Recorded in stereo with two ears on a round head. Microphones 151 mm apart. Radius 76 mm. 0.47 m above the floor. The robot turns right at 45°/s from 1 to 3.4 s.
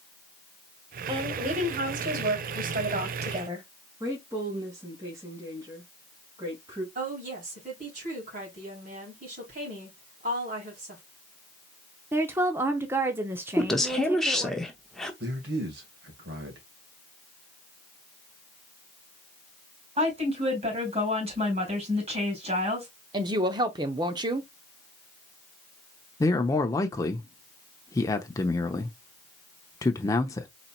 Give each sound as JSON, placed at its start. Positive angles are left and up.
{"t": 1.1, "sound": "a woman speaking", "azimuth_deg": -145, "distance_m": 2.0}
{"t": 4.0, "sound": "a woman speaking", "side_deg": -20, "distance_m": 2.5}
{"t": 7.0, "sound": "a woman speaking", "side_deg": -50, "distance_m": 3.0}
{"t": 12.1, "sound": "a woman speaking", "side_deg": -15, "distance_m": 0.7}
{"t": 13.6, "sound": "a woman speaking", "side_deg": 5, "distance_m": 1.0}
{"t": 15.2, "sound": "a man speaking", "side_deg": -65, "distance_m": 2.5}
{"t": 20.0, "sound": "a woman speaking", "side_deg": -35, "distance_m": 3.5}
{"t": 23.1, "sound": "a woman speaking", "side_deg": -25, "distance_m": 0.8}
{"t": 26.2, "sound": "a man speaking", "side_deg": 20, "distance_m": 0.7}